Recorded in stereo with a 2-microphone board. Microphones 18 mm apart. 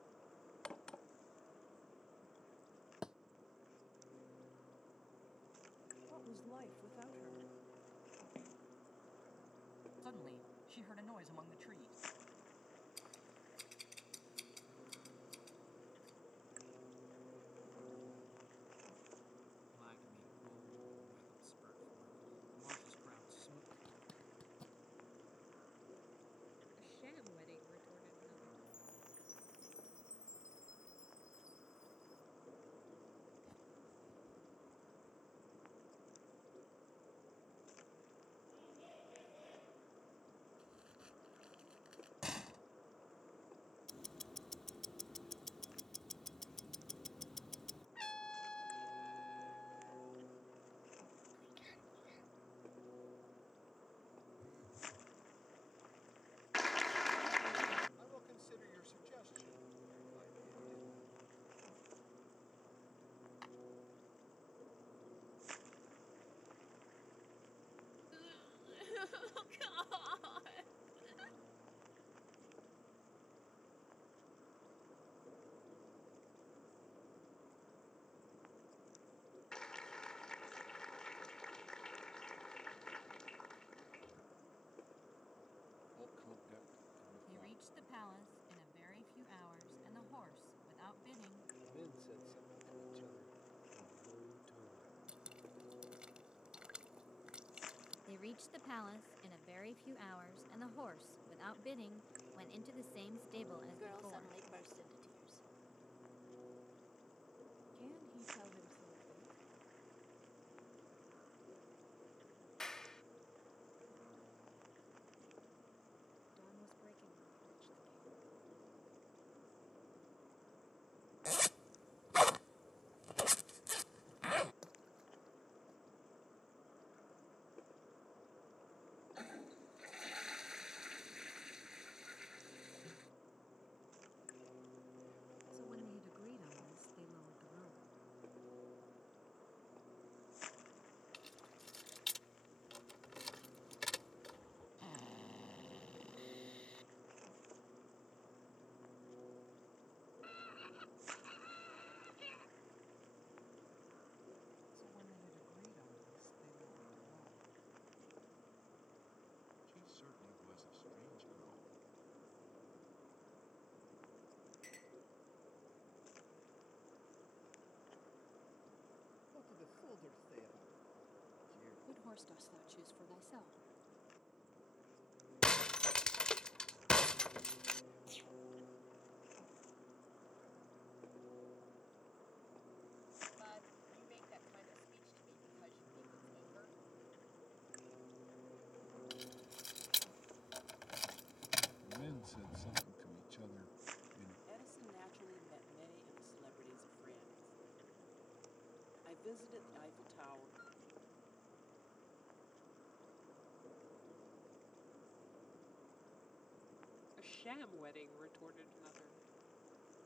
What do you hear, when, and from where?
0.7 s a crack: 55° left (ahead or behind)
3.0 s a thud: 50° right (ahead or behind)
6.1 s a woman speaking: 20° left (ahead or behind)
8.3 s footsteps: 30° left (ahead or behind); by 10.4 s 55° left (ahead or behind)
10.0 s a man speaking: 40° right (ahead or behind)
13.0 s scissors: 15° right (ahead or behind)
19.7 s a man speaking: 25° right (ahead or behind)
23.7 s a zipper: 85° left
26.8 s a woman speaking: centre (ahead or behind)
28.7 s a chime: 80° right
33.5 s a bird: 30° right (ahead or behind)
38.5 s a shout: 10° right (ahead or behind)
40.6 s a crack: 60° right (ahead or behind)
42.2 s a door slam: 35° right (ahead or behind)
43.9 s ticking: 20° left (ahead or behind)
48.0 s a trumpet: 65° left (ahead or behind)
51.3 s whispering: centre (ahead or behind)
54.4 s a phone buzzing: 30° right (ahead or behind)
56.5 s a clap: 5° left (ahead or behind)
58.0 s a man speaking: 35° left (ahead or behind)
63.4 s a clap: centre (ahead or behind)
68.1 s crying: 30° right (ahead or behind)
79.5 s a clap: 45° left (ahead or behind)
86.0 s a man speaking: centre (ahead or behind)
87.3 s a woman speaking: 10° right (ahead or behind)
91.6 s a man speaking: 45° left (ahead or behind)
95.1 s dripping: 70° right (ahead or behind)
98.1 s a woman speaking: 5° left (ahead or behind)
103.7 s a woman speaking: 30° right (ahead or behind)
107.8 s a woman speaking: 55° right (ahead or behind)
112.6 s a clap: 35° left (ahead or behind)
116.3 s a woman speaking: 45° left (ahead or behind)
121.2 s a zipper: 15° right (ahead or behind)
124.6 s a splash: 35° right (ahead or behind)
129.2 s a toilet flushing: 35° right (ahead or behind)
135.5 s a woman speaking: 65° right (ahead or behind)
141.1 s keys jangling: 15° left (ahead or behind)
144.8 s a drill: 85° left
150.2 s a scream: 65° left (ahead or behind)
154.7 s a woman speaking: 80° left
159.7 s a man speaking: 30° right (ahead or behind)
164.6 s a clink: 20° left (ahead or behind)
169.3 s a man speaking: 40° left (ahead or behind)
171.9 s a woman speaking: centre (ahead or behind)
175.4 s breaking glass: 60° left (ahead or behind)
178.1 s a gunshot: 5° left (ahead or behind)
183.4 s a woman speaking: 15° right (ahead or behind)
189.1 s keys jangling: 10° right (ahead or behind)
191.8 s a man speaking: 15° left (ahead or behind)
194.5 s a woman speaking: 20° left (ahead or behind)
200.6 s a flute: 25° right (ahead or behind)
207.2 s a woman speaking: 55° left (ahead or behind)